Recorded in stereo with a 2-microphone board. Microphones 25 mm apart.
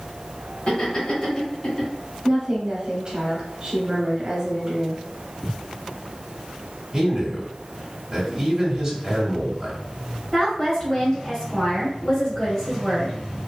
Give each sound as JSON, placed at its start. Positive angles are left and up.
{"t": 0.7, "sound": "laughter", "side_deg": 25, "distance_m": 1.2}
{"t": 2.2, "sound": "a woman speaking", "side_deg": -35, "distance_m": 1.1}
{"t": 6.9, "sound": "a man speaking", "side_deg": -30, "distance_m": 1.4}
{"t": 10.3, "sound": "a woman speaking", "side_deg": 20, "distance_m": 1.2}